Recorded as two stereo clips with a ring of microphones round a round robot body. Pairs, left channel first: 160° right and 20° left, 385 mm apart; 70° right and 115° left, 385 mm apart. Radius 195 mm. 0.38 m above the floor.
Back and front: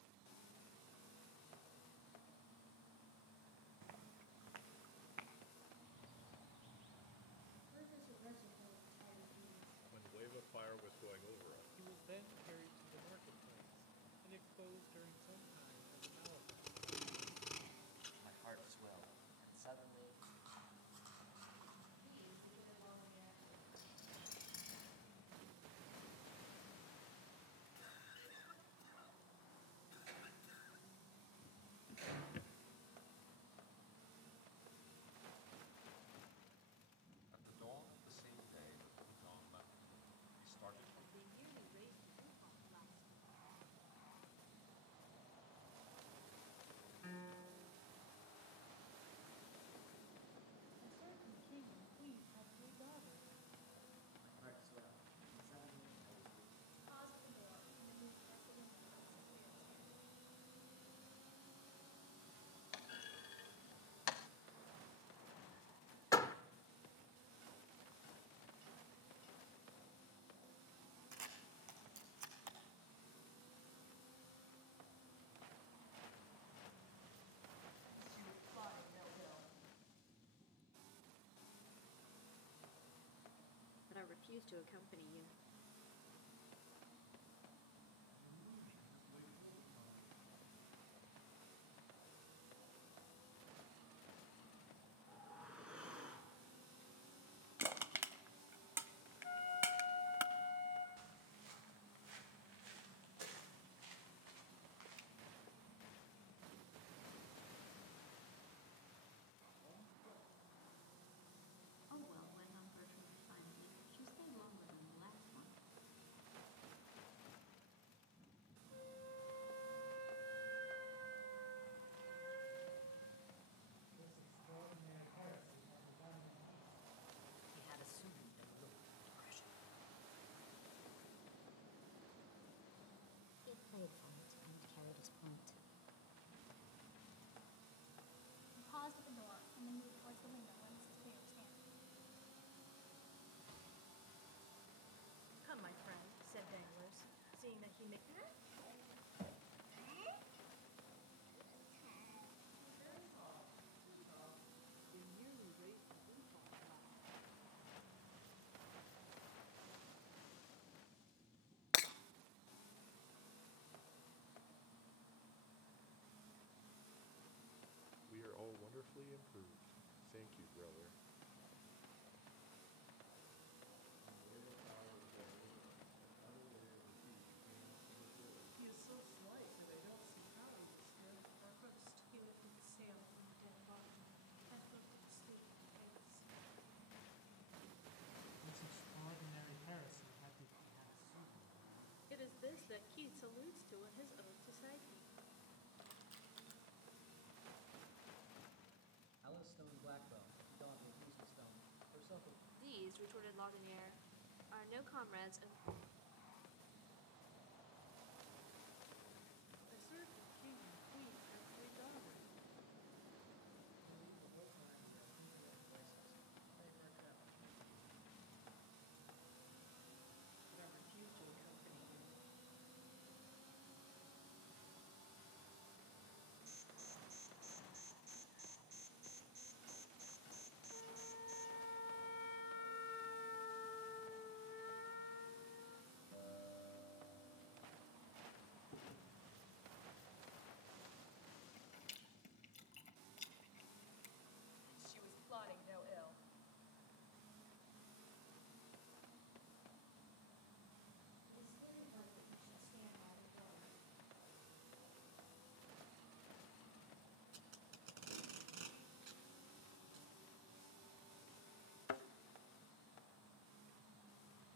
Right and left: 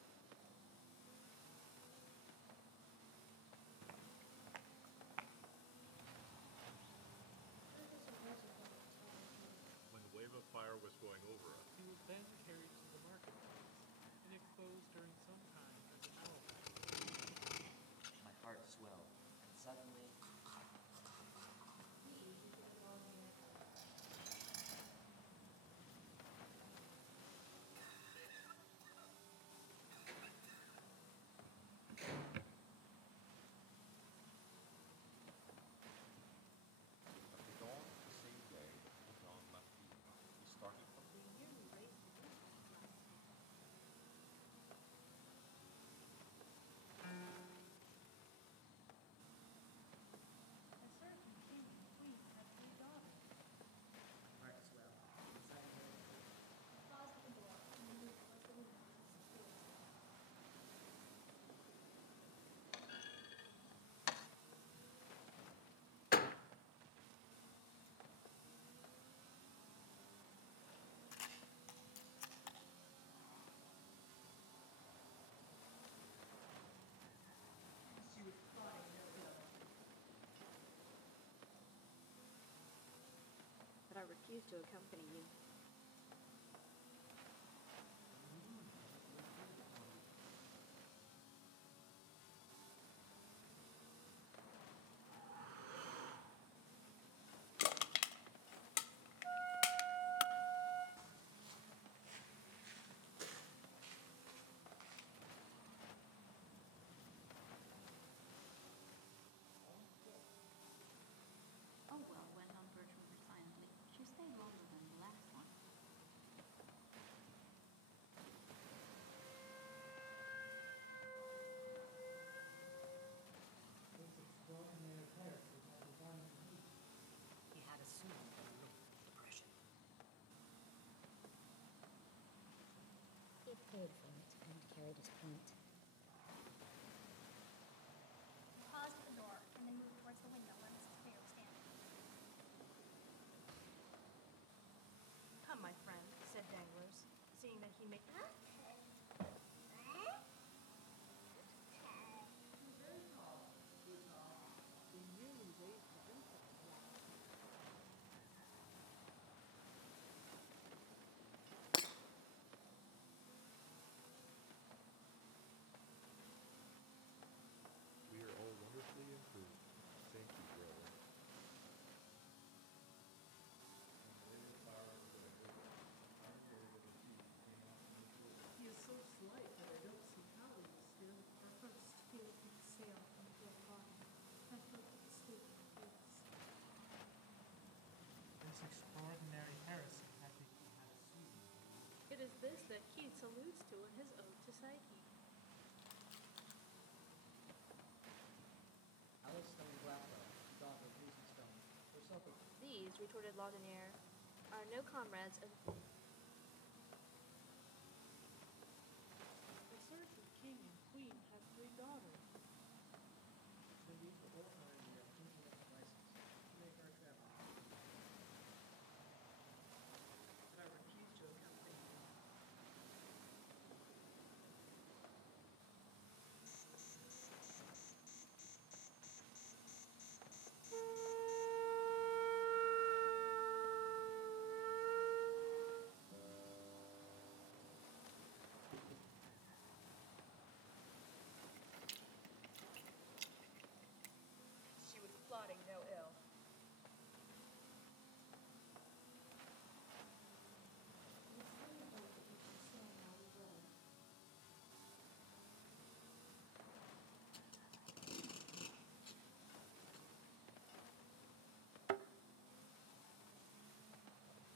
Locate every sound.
3.8 s footsteps: 60° left, 1.5 m; by 5.3 s 90° left, 1.9 m
5.8 s a bird: 65° left, 7.5 m
7.7 s a woman speaking: 85° left, 7 m
9.9 s a man speaking: 145° left, 1.1 m
11.8 s a man speaking: 80° left, 1.2 m
16.0 s tape being pulled: 70° right, 5.5 m
18.2 s a man speaking: 20° left, 3 m
20.2 s scissors: 65° left, 6.5 m
22.0 s a woman speaking: 60° left, 9.5 m
23.4 s a dropped coin: 135° left, 7.5 m
27.8 s a cough: 145° left, 4 m
30.1 s a door slam: 45° left, 6.5 m
31.4 s a drawer: 135° left, 1.0 m
37.3 s a man speaking: 175° right, 1.9 m
41.1 s a woman speaking: 15° right, 1.6 m
47.0 s a piano: 75° right, 5.5 m
50.8 s a woman speaking: 50° right, 2.5 m
54.2 s a man speaking: 105° left, 5.5 m
56.7 s a woman speaking: 30° left, 7.5 m
62.7 s a clunk: 115° right, 0.5 m
66.1 s a door slam: 90° right, 0.9 m
71.1 s a camera shutter: 25° right, 4.5 m
77.8 s a woman speaking: straight ahead, 4.5 m
83.9 s a woman speaking: 145° right, 0.9 m
88.1 s a man speaking: 30° left, 5.5 m
95.0 s a whoosh: 110° left, 3.5 m
97.6 s crushing: 60° right, 0.9 m
99.2 s a flute: 130° left, 8 m
101.0 s footsteps: 30° left, 5.5 m; by 105.1 s 70° left, 7 m
105.0 s a finger snap: 5° right, 2.5 m
109.6 s a man speaking: 120° left, 6.5 m
111.9 s a woman speaking: 150° left, 3 m
118.7 s a flute: straight ahead, 6.5 m
124.0 s a man speaking: 35° left, 9.5 m
127.5 s a man speaking: 150° left, 2 m
133.5 s a woman speaking: 130° right, 1.3 m
138.6 s a woman speaking: 80° right, 3 m
143.5 s a gunshot: 100° left, 7.5 m
145.4 s a woman speaking: 75° left, 1.3 m
148.1 s a child speaking: 95° left, 1.0 m
152.6 s a woman speaking: 55° left, 7 m
154.9 s a woman speaking: 50° left, 1.0 m
161.7 s breaking glass: 145° right, 1.0 m
168.1 s a man speaking: 115° left, 0.8 m
174.0 s a man speaking: 90° left, 7 m
178.6 s a woman speaking: 5° right, 5.5 m
181.6 s a woman speaking: 30° left, 5 m
188.4 s a man speaking: 125° left, 3 m
190.6 s a man speaking: 10° right, 4.5 m
192.1 s a woman speaking: 160° left, 1.4 m
195.8 s crushing: 40° right, 3.5 m
199.2 s a man speaking: 75° left, 1.9 m
202.5 s a woman speaking: 30° left, 1.1 m
205.7 s knocking: 45° left, 0.7 m
209.7 s a woman speaking: 170° left, 1.6 m
213.8 s a man speaking: 50° left, 4.5 m
220.5 s a woman speaking: 95° left, 6 m
226.5 s an alarm: 25° right, 5 m
230.7 s a flute: 135° left, 0.6 m
236.1 s a guitar: 45° left, 10 m
238.7 s chewing: 135° left, 2 m
244.6 s a woman speaking: 160° right, 2 m
251.3 s a woman speaking: 35° left, 10 m
257.3 s tape being pulled: 10° left, 4 m
261.9 s a thud: 150° left, 0.7 m